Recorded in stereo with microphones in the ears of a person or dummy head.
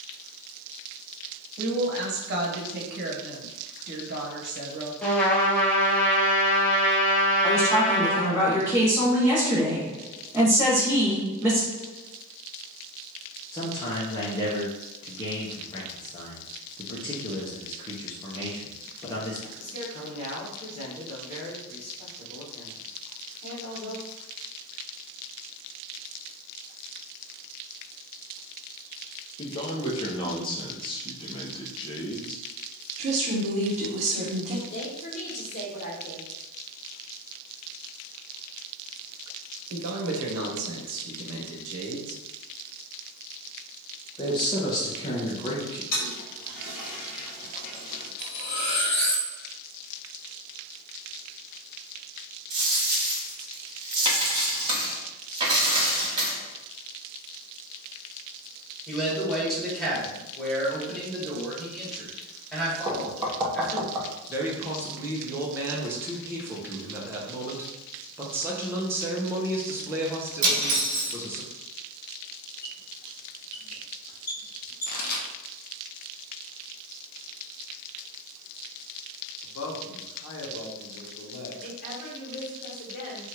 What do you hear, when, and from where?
1.6 s a woman speaking: 55° right (ahead or behind), 0.9 m
5.0 s a trumpet: 5° left (ahead or behind), 0.5 m
7.4 s a woman speaking: 15° right (ahead or behind), 1.3 m
13.5 s a man speaking: 20° left (ahead or behind), 0.5 m
19.6 s a man speaking: 40° left (ahead or behind), 1.2 m
29.4 s a man speaking: 30° left (ahead or behind), 0.7 m
33.0 s a woman speaking: 40° right (ahead or behind), 0.8 m
34.6 s a woman speaking: 40° left (ahead or behind), 1.2 m
39.7 s a man speaking: 85° right, 0.9 m
44.2 s a man speaking: 25° left (ahead or behind), 0.6 m
45.9 s a toilet flushing: 50° left (ahead or behind), 1.1 m
48.2 s cutlery clinking: 60° left (ahead or behind), 0.9 m
52.5 s a dropped coin: 25° right (ahead or behind), 1.4 m
58.9 s a man speaking: 5° left (ahead or behind), 1.2 m
62.9 s knocking: 15° right (ahead or behind), 0.6 m
64.3 s a man speaking: 10° right (ahead or behind), 0.5 m
70.4 s cutlery clinking: 50° right (ahead or behind), 0.9 m
72.6 s a squeak: 45° left (ahead or behind), 1.2 m
74.9 s a pop: 50° left (ahead or behind), 0.7 m
79.4 s a man speaking: 75° left (ahead or behind), 0.8 m
81.6 s a woman speaking: 50° left (ahead or behind), 1.3 m